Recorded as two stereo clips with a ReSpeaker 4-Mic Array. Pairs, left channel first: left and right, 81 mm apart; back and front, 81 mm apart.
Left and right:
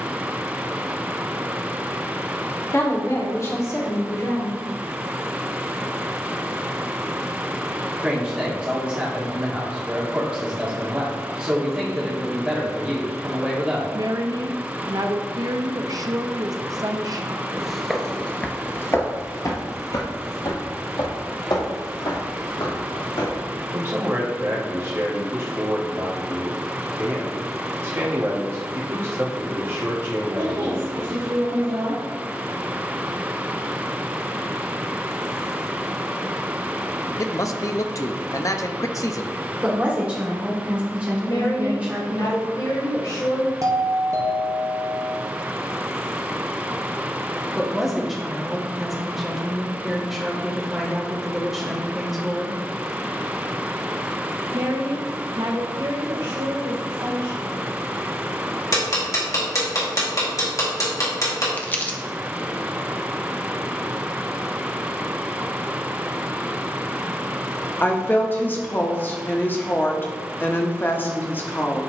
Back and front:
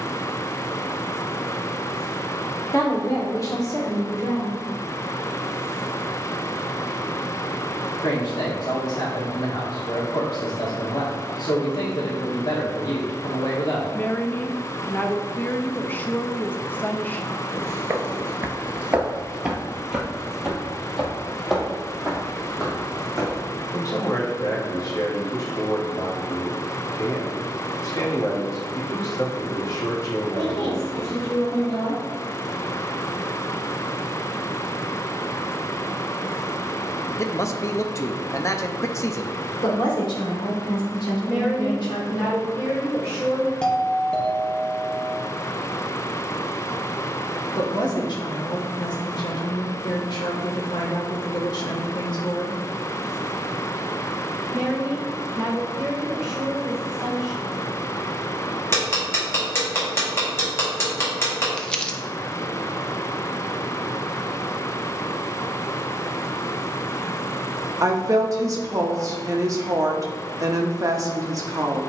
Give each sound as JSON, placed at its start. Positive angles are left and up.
{"t": 2.7, "sound": "a woman speaking", "azimuth_deg": 135, "distance_m": 2.0}
{"t": 8.0, "sound": "a man speaking", "azimuth_deg": -160, "distance_m": 1.8}
{"t": 13.9, "sound": "a woman speaking", "azimuth_deg": -120, "distance_m": 0.7}
{"t": 17.6, "sound": "footsteps", "azimuth_deg": -15, "distance_m": 0.9}
{"t": 23.7, "sound": "a man speaking", "azimuth_deg": -145, "distance_m": 1.5}
{"t": 30.4, "sound": "a woman speaking", "azimuth_deg": -115, "distance_m": 2.0}
{"t": 37.2, "sound": "a man speaking", "azimuth_deg": 130, "distance_m": 0.6}
{"t": 39.6, "sound": "a woman speaking", "azimuth_deg": -160, "distance_m": 2.0}
{"t": 41.3, "sound": "a woman speaking", "azimuth_deg": 105, "distance_m": 2.5}
{"t": 43.6, "sound": "a doorbell", "azimuth_deg": -105, "distance_m": 1.1}
{"t": 47.5, "sound": "a woman speaking", "azimuth_deg": 180, "distance_m": 1.8}
{"t": 54.5, "sound": "a woman speaking", "azimuth_deg": -85, "distance_m": 2.5}
{"t": 58.7, "sound": "ticking", "azimuth_deg": 125, "distance_m": 2.0}
{"t": 61.6, "sound": "crumpling", "azimuth_deg": 115, "distance_m": 0.7}
{"t": 67.8, "sound": "a woman speaking", "azimuth_deg": 30, "distance_m": 1.1}